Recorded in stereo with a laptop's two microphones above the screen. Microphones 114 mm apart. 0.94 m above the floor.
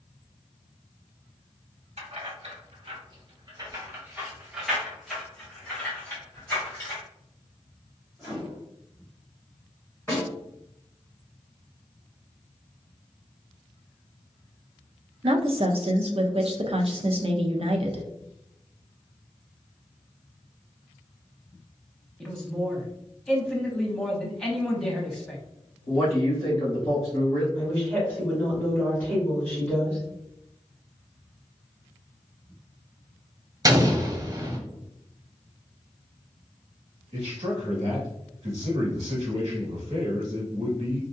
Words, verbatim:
Not the substance with which the consciousness may be united. It was more, infinitely more than anyone dared expect. What do you think of the Pope's new writ? I wish Hepsy would not load our table as she does. It struck her that, considering the situation of affairs, it would be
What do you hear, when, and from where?
2.0 s keys jangling: 80° right, 1.2 m; by 7.0 s 25° left (ahead or behind), 2 m
8.2 s a microwave: 15° right (ahead or behind), 1.6 m
10.1 s a snare drum: 20° left (ahead or behind), 1.7 m
15.2 s a woman speaking: 60° right (ahead or behind), 0.6 m
22.2 s a man speaking: 5° left (ahead or behind), 0.9 m
25.9 s a man speaking: 40° left (ahead or behind), 1.9 m
27.6 s a woman speaking: 20° left (ahead or behind), 1.9 m
33.6 s an explosion: 35° right (ahead or behind), 0.7 m
37.1 s a man speaking: 70° right (ahead or behind), 1.2 m